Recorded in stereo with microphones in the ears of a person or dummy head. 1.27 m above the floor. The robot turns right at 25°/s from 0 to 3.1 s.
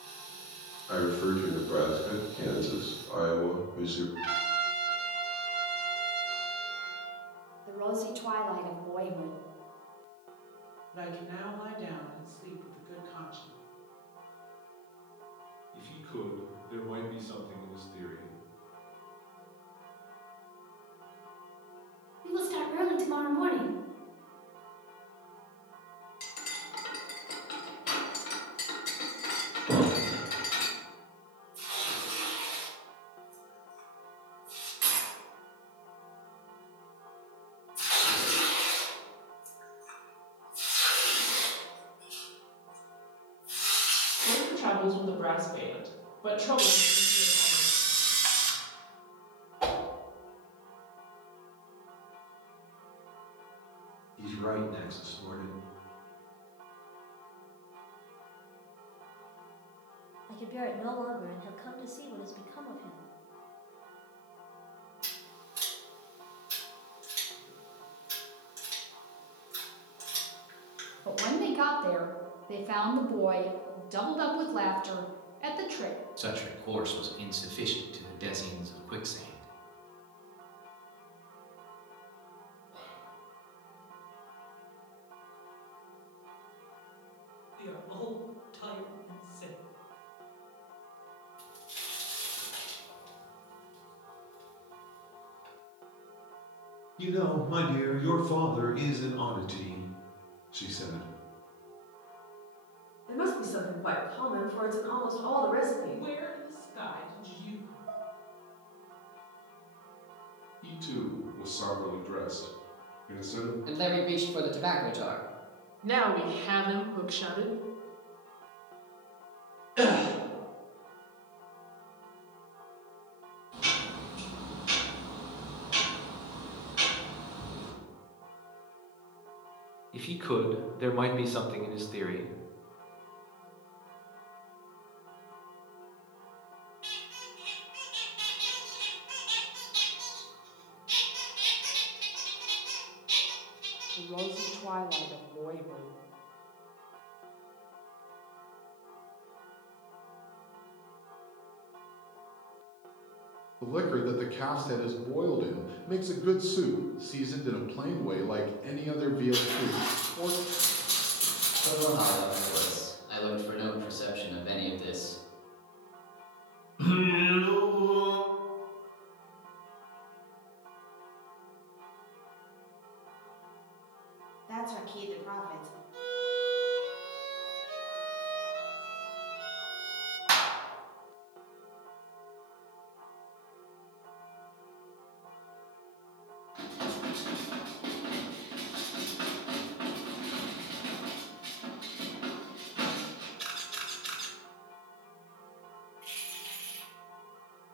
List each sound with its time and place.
0.9 s a man speaking: 120° left, 1.8 m; by 4.0 s straight behind, 1.8 m
4.2 s a trumpet: 45° right (ahead or behind), 0.8 m
7.7 s a woman speaking: 45° right (ahead or behind), 0.8 m
10.9 s a woman speaking: 15° right (ahead or behind), 1.8 m
15.7 s a man speaking: 25° right (ahead or behind), 1.8 m
22.2 s a woman speaking: 25° right (ahead or behind), 1.6 m
26.2 s cutlery clinking: 45° left (ahead or behind), 1.0 m
29.7 s a thud: 5° right (ahead or behind), 0.8 m
31.5 s tearing paper: 30° right (ahead or behind), 1.7 m
34.8 s a dropped coin: 45° right (ahead or behind), 1.1 m
37.8 s tearing paper: 50° left (ahead or behind), 1.4 m
44.2 s a woman speaking: 25° left (ahead or behind), 1.7 m
46.6 s a camera shutter: 40° right (ahead or behind), 0.5 m
49.6 s a whoosh: 5° right (ahead or behind), 0.8 m
54.2 s a man speaking: 60° left (ahead or behind), 1.5 m
60.3 s a woman speaking: 15° left (ahead or behind), 0.5 m
65.0 s scissors: 15° right (ahead or behind), 2.0 m
71.0 s a woman speaking: 40° right (ahead or behind), 0.5 m
76.2 s a man speaking: 50° right (ahead or behind), 0.8 m
82.7 s whispering: 5° left (ahead or behind), 1.8 m
87.6 s a man speaking: 85° left, 1.5 m
91.4 s a crack: 35° left (ahead or behind), 1.7 m
97.0 s a man speaking: 50° left (ahead or behind), 0.8 m
103.1 s a woman speaking: 70° left (ahead or behind), 1.4 m
105.8 s a woman speaking: 45° left (ahead or behind), 1.8 m
107.9 s dishes clattering: 60° right (ahead or behind), 0.8 m
110.6 s a man speaking: 45° left (ahead or behind), 2.0 m
113.7 s a man speaking: 20° right (ahead or behind), 0.5 m
115.8 s a woman speaking: 75° right (ahead or behind), 0.7 m
119.8 s a gasp: 5° right (ahead or behind), 1.0 m
123.5 s ticking: 20° right (ahead or behind), 1.5 m
129.9 s a man speaking: centre (ahead or behind), 0.7 m
136.8 s a squeak: 5° right (ahead or behind), 1.9 m
138.2 s a squeak: 15° right (ahead or behind), 1.1 m
144.0 s a woman speaking: centre (ahead or behind), 0.6 m
153.6 s a man speaking: 10° left (ahead or behind), 0.8 m
159.3 s a zipper: 30° left (ahead or behind), 1.5 m
161.7 s a man speaking: 75° left (ahead or behind), 1.2 m
166.8 s singing: 60° left (ahead or behind), 1.3 m
174.5 s a woman speaking: 20° left (ahead or behind), 1.8 m
175.9 s a violin: 55° right (ahead or behind), 0.8 m
180.3 s a clap: 45° right (ahead or behind), 1.3 m
186.6 s dishes clattering: 20° right (ahead or behind), 0.9 m
193.4 s a camera shutter: centre (ahead or behind), 0.8 m
196.0 s keys jangling: 15° right (ahead or behind), 1.9 m